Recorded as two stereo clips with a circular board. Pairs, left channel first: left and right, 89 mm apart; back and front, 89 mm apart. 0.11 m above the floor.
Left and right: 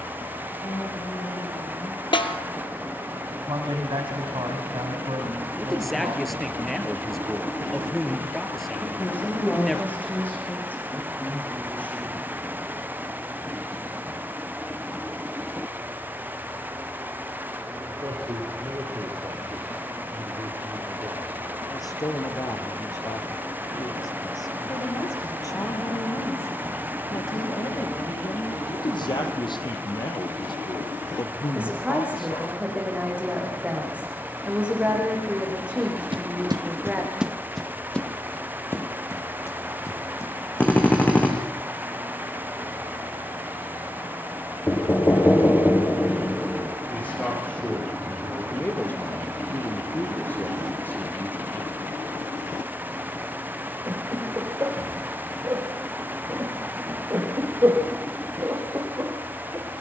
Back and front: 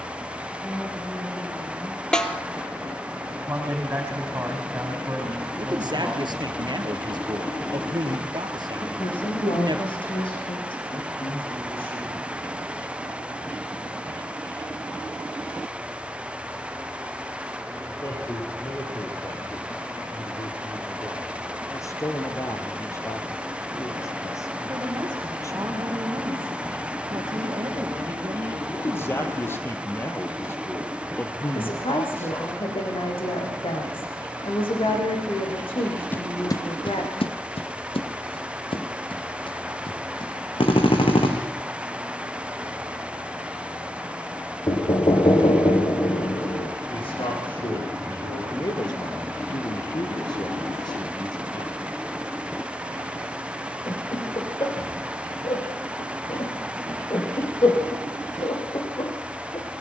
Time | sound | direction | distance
0.6 | a woman speaking | 110° left | 9.5 m
2.1 | a snare drum | 100° left | 1.8 m
3.5 | a man speaking | 65° right | 5.5 m
5.6 | a man speaking | straight ahead | 2.5 m
8.8 | a woman speaking | 160° left | 7.5 m
10.9 | a man speaking | 165° left | 7.5 m
17.9 | a man speaking | 135° right | 4 m
21.7 | a man speaking | 130° left | 3 m
24.7 | a woman speaking | 55° left | 5.5 m
28.7 | a man speaking | 115° left | 3 m
31.6 | a woman speaking | 165° right | 7 m
36.1 | footsteps | 110° right | 1.1 m
40.6 | a drill | 165° left | 3.5 m
44.7 | knocking | 155° left | 3 m
46.9 | a man speaking | 165° left | 8 m
48.5 | a man speaking | 155° left | 2.5 m
53.9 | laughter | 150° right | 3.5 m